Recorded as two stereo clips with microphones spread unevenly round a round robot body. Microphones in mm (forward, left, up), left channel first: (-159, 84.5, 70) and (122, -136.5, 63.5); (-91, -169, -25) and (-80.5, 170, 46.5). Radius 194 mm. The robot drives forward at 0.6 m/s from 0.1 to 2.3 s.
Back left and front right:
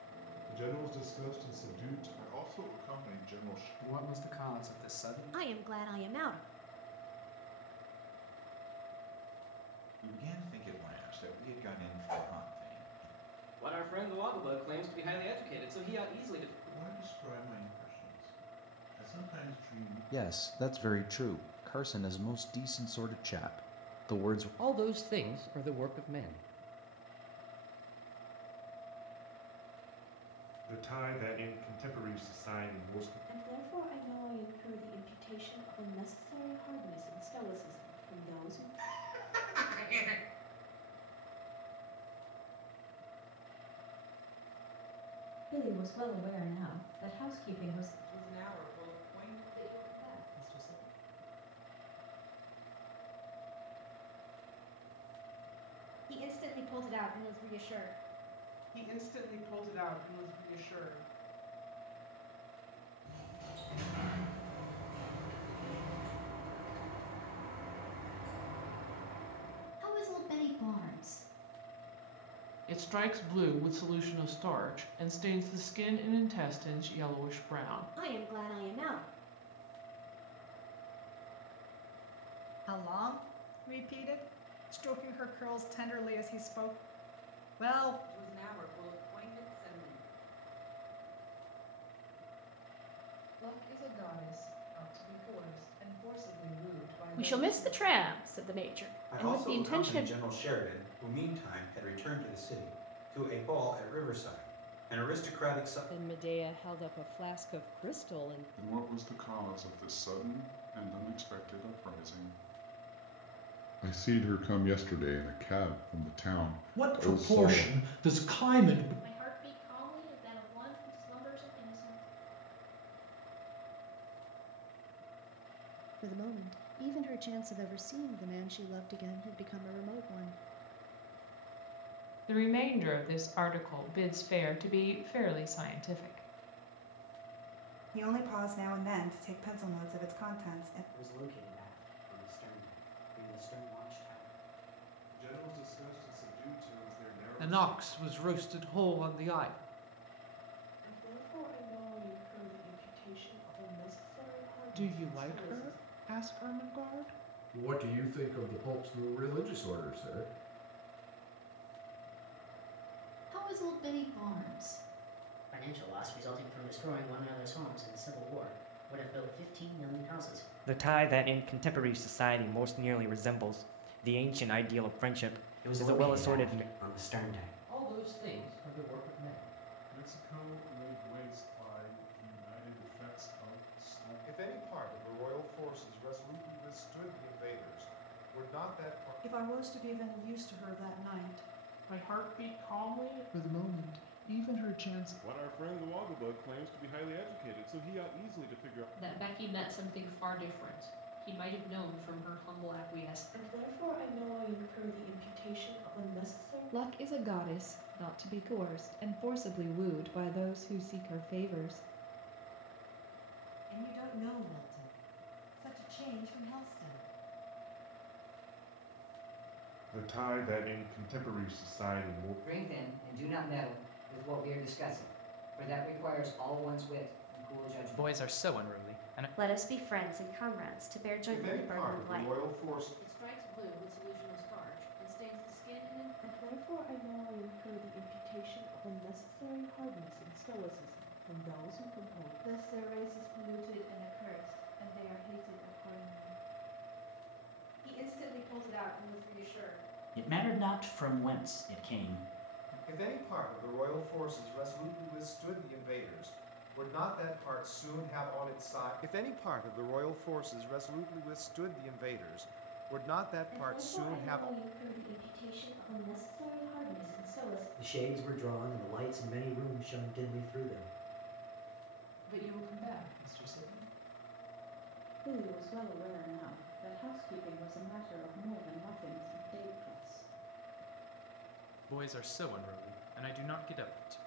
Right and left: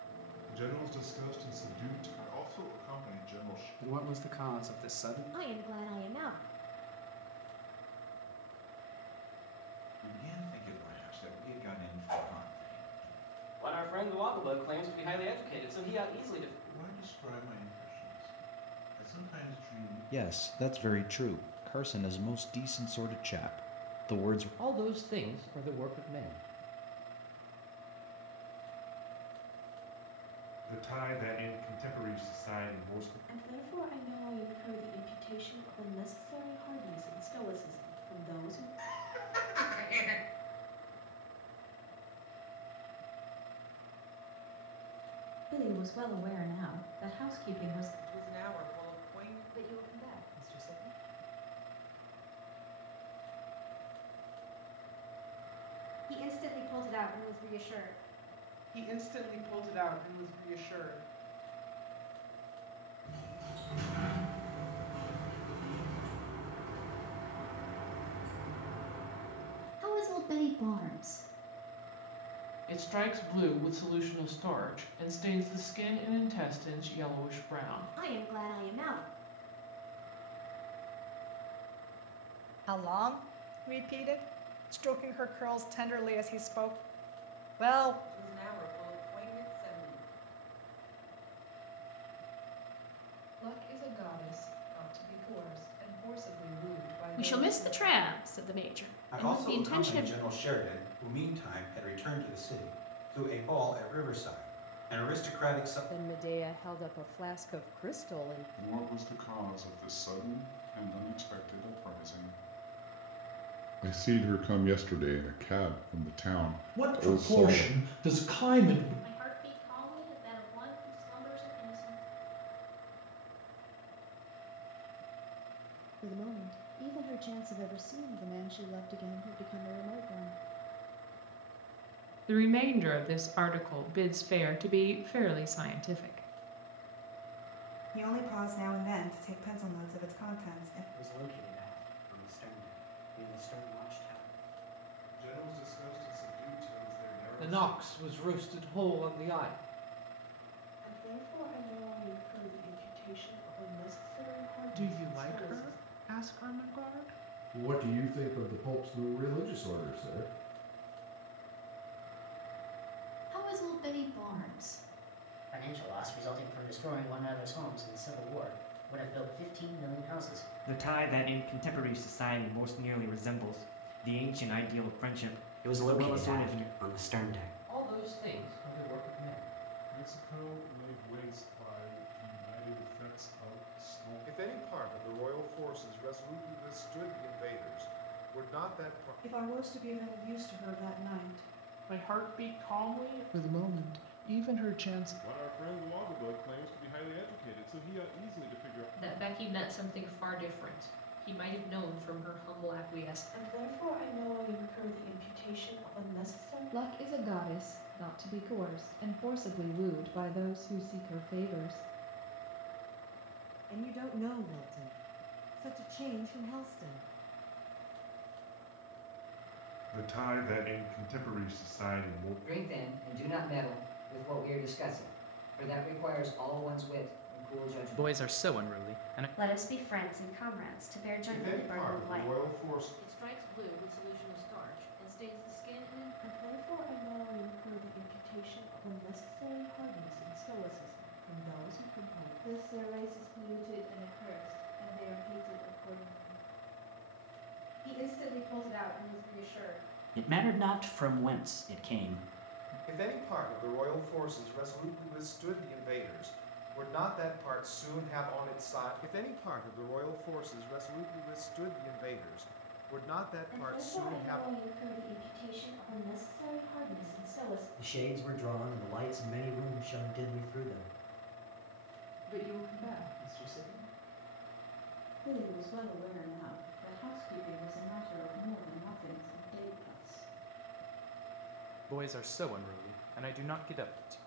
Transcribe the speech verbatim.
The general is disgusted and subdued. I also accompanied General Sh- And what was the cause of this sudden? I am glad I am out of it. We began to think at last that we had got in for a hot thing. When our friend the Wogglebug claims to be highly educated, so he ought easily to... Will I describe my impressions? I sometimes dream... Yes, that's very true. Carson is a most decent sort of chap. The words... All those things are the work of men. The tie that in contemporary society most... And therefore I know I incur the imputation of unnecessary hardness and stoicism from those who... Billy was well aware now that housekeeping was... It was an hour full of quaint... That you will come back, Mister Sibley? He instantly pulled it out and was reassured. He instantly pulled it out and was reassured. How is old Betty Barnes? It strikes blue with solution of starch and stains the skin and intestines yellowish brown. I am glad I am out of it. How long? He repeated, stroking her curls tenderly as he spoke. Well, it was an hour full of poignant sentiment. Luck is a goddess, not to be coerced and forcibly wooed by... We shall miss the tram, said the Major. I and also with the intention accompanied of... General Sheridan, who meantime had returned to the city, to a ball at Riverside, an aristocratic... Then Medea held up a flask of crystal and... And what was the cause of this sudden and unexpected uprising? I seed her come yesterday in a cab from the town. What proportion does climate... My heart beat calmly as that of one who slumbers in innocence. For the moment, even her chance of ever seeing the man she loved again had become a remote one. The remainder of this article bids fair to be fairly scientific. He only paused now and then to take pencil notes of its contents. It was located aft, on the stern deck, near the stern watch tower. The general was disgusted and subdued till it was their narrow... The ox was roasted whole on the eye. And therefore I know I incur the imputation of unnecessary hardness. Do you like her? Asked Ermengarde. What do you think of the Pope's new religious order, sir? How is old Betty Barnes? Financial loss resulting from destroying one another's homes in the Civil War would have built fifteen million houses. The tie that in contemporary society most nearly resembles the ancient ideal of friendship. It was located aft, on the stern deck. All those things are the work of men. Mexico laid waste by the united effects of storm. If any part of the royal forces resolutely withstood the invaders, were not that part... If I was to be of any use to her that night... My heart beat calmly. For the moment, even her chance... When our friend the Wogglebug claims to be highly educated, so he ought easily to figure out... That Becky meant something far different. He might have known from her humble acquiescence. And therefore I know I incur the imputation of unnecessary... Luck is a goddess, not to be coerced and forcibly wooed by those who seek her favors. And you don't know, Walter. Such a change from Helston. The tie that in contemporary society... Drink then, and do not meddle with what we are discussing, for that requires all one's wit and cool judgment. Boys are so unruly, and... Let us be friends and comrades to bear gently the burden of life. Royal force... It strikes blue with solution of starch and stains the skin and... And therefore I know I incur the imputation of unnecessary hardness and stoicism from those who compose. Thus their race is polluted and accursed, and they are hated accordingly. He instantly pulled it out and was reassured. It mattered not from whence it came. If any part of the royal forces resolutely withstood the invaders, would not that part soon have on its side... If any part of the royal forces resolutely withstood the invaders, would not that part soon have... And therefore I know I incur the imputation of unnecessary hardness and stoicism. The shades were drawn and the lights in many rooms shone dimly through them. But you will come back, Mister Sibley? Billy was well aware now that housekeeping was a matter of more than muffins and day puffs. Boys are so unruly, and I do not get up to...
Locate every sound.
0.5 s a man speaking: 65° left, 2.5 m; by 2.1 s 85° left, 2.5 m
2.2 s a man speaking: 95° right, 1.7 m; by 3.7 s 100° right, 1.7 m
3.8 s a man speaking: 125° left, 1.0 m
5.3 s a woman speaking: 5° left, 0.5 m
10.0 s a man speaking: 60° right, 1.2 m
12.1 s a whoosh: 135° right, 3.5 m
13.6 s a man speaking: 100° right, 3 m
16.6 s a man speaking: 110° right, 4.5 m
20.1 s a man speaking: 140° right, 0.5 m
24.6 s a man speaking: 15° left, 0.5 m
30.7 s a man speaking: 80° right, 2 m
33.3 s a woman speaking: 145° right, 2.5 m
38.8 s laughter: 75° right, 2 m
45.5 s a woman speaking: 95° left, 2 m
48.0 s a woman speaking: 80° left, 1.4 m
49.5 s a woman speaking: 85° left, 2 m
56.1 s a woman speaking: 35° left, 1.6 m
58.7 s a woman speaking: 95° left, 1.7 m
63.0 s a sliding door: 30° left, 1.9 m
69.8 s a woman speaking: 170° left, 1.2 m
72.7 s a woman speaking: 70° right, 1.1 m
78.0 s a woman speaking: 35° left, 1.1 m
82.7 s a woman speaking: 90° left, 0.8 m
88.0 s a woman speaking: 130° right, 3 m
93.4 s a woman speaking: 60° left, 2.0 m
97.2 s a woman speaking: 125° right, 0.8 m
99.1 s a man speaking: 135° right, 3.5 m
105.9 s a woman speaking: 150° right, 0.5 m
108.6 s a man speaking: 80° right, 1.3 m
113.8 s a man speaking: 145° left, 0.6 m
116.8 s a man speaking: 15° left, 1.5 m
119.0 s a woman speaking: 30° left, 2 m
126.0 s a woman speaking: 5° left, 0.5 m
132.3 s a woman speaking: 145° left, 0.9 m
137.9 s a woman speaking: 70° right, 1.4 m
140.9 s a man speaking: 140° right, 2.5 m
145.1 s a man speaking: 105° right, 3 m
147.4 s a man speaking: 10° left, 0.8 m
150.8 s a woman speaking: 145° right, 4 m
154.8 s a woman speaking: 30° left, 0.6 m
157.5 s a man speaking: 10° left, 2.5 m
163.3 s a woman speaking: 115° right, 3 m
165.5 s a man speaking: 110° right, 4.5 m
170.7 s a man speaking: 50° right, 0.7 m
175.6 s a man speaking: 120° left, 1.4 m
177.7 s a man speaking: 110° right, 4.5 m
179.9 s a man speaking: 145° right, 4.5 m
184.3 s a man speaking: 145° left, 1.4 m
189.2 s a woman speaking: 15° left, 1.4 m
191.9 s a woman speaking: 100° left, 1.0 m
193.3 s a woman speaking: 100° left, 0.9 m
195.2 s a man speaking: 90° right, 0.7 m
199.0 s a woman speaking: 140° right, 2.5 m
203.3 s a woman speaking: 105° right, 4 m
206.7 s a woman speaking: straight ahead, 0.7 m
213.7 s a woman speaking: 175° left, 1.0 m
219.9 s a man speaking: 35° left, 1.4 m
222.4 s a man speaking: 120° right, 4.5 m
228.0 s a man speaking: 150° left, 0.7 m
229.4 s a woman speaking: 60° right, 1.3 m
231.3 s a man speaking: 75° right, 2.5 m
233.0 s a woman speaking: 135° right, 2 m
236.2 s a woman speaking: 40° left, 1.1 m
242.4 s a woman speaking: straight ahead, 1.1 m
247.8 s a woman speaking: 145° right, 4.5 m
250.2 s a man speaking: 115° left, 1.1 m
252.9 s a man speaking: 100° left, 1.9 m
259.0 s a man speaking: 75° right, 0.6 m
263.5 s a woman speaking: 95° right, 2.5 m
267.8 s a man speaking: 125° right, 3 m
272.3 s a woman speaking: straight ahead, 1.9 m
275.2 s a woman speaking: 125° right, 1.5 m
281.9 s a man speaking: straight behind, 0.8 m